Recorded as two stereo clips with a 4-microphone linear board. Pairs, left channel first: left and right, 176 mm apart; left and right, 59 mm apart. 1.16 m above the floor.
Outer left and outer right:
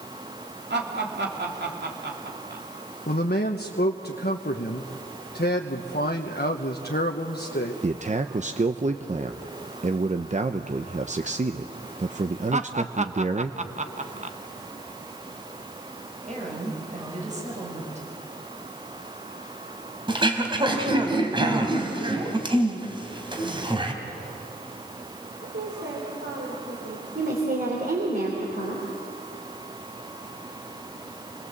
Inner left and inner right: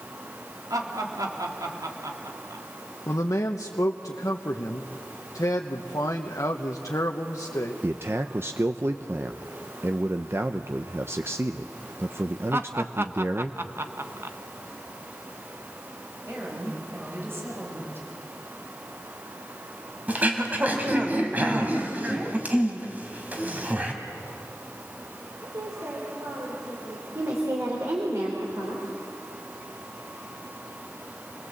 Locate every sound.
0.7 s laughter: 80° right, 3.5 m
3.1 s a man speaking: 65° left (ahead or behind), 1.1 m
7.8 s a man speaking: 40° right (ahead or behind), 0.7 m
12.5 s laughter: 40° right (ahead or behind), 1.0 m
16.3 s a woman speaking: 45° right (ahead or behind), 5.5 m
20.1 s throat clearing: 30° right (ahead or behind), 3 m
25.4 s a woman speaking: 75° right (ahead or behind), 4.5 m
27.1 s a woman speaking: 60° right (ahead or behind), 3.5 m